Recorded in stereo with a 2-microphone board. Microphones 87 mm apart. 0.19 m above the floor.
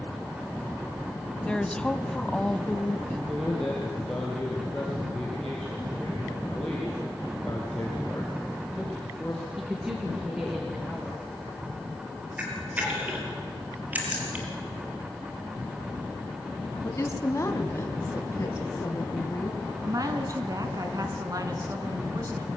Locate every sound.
1.4 s a woman speaking: 10° left (ahead or behind), 1.0 m
3.3 s a man speaking: 5° left (ahead or behind), 5 m
9.6 s a woman speaking: 15° right (ahead or behind), 3.5 m
12.4 s a camera shutter: 20° right (ahead or behind), 4.5 m
16.8 s a woman speaking: 35° left (ahead or behind), 1.5 m
19.8 s a woman speaking: 40° right (ahead or behind), 2.5 m